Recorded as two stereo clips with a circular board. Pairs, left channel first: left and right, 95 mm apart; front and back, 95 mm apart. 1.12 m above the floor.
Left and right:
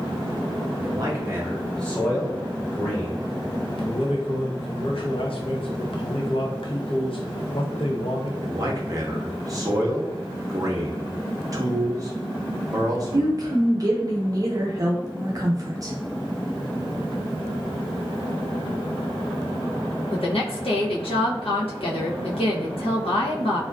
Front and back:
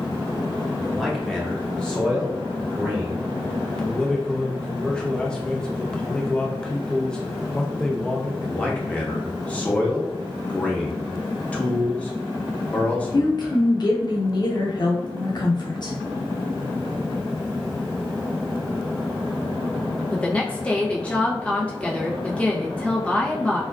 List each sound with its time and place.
0.8 s a man speaking: 85° right, 0.8 m; by 3.3 s 85° left, 1.3 m
3.7 s a man speaking: 80° left, 0.6 m
8.4 s a man speaking: 70° right, 0.6 m
13.1 s a woman speaking: 40° right, 0.7 m
20.1 s a woman speaking: 75° left, 0.6 m